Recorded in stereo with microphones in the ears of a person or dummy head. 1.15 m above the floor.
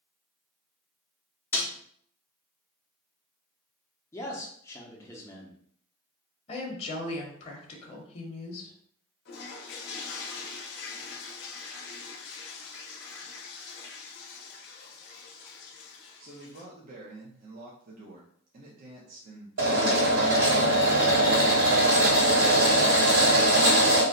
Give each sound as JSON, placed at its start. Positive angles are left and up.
{"t": 1.5, "sound": "a snare drum", "side_deg": 5, "distance_m": 0.6}
{"t": 4.1, "sound": "a man speaking", "side_deg": 10, "distance_m": 0.6}
{"t": 6.5, "sound": "a woman speaking", "side_deg": 45, "distance_m": 0.9}
{"t": 9.2, "sound": "a toilet flushing", "side_deg": 50, "distance_m": 0.7}
{"t": 16.2, "sound": "a man speaking", "side_deg": -50, "distance_m": 0.7}
{"t": 19.6, "sound": "a drill", "side_deg": -85, "distance_m": 1.6}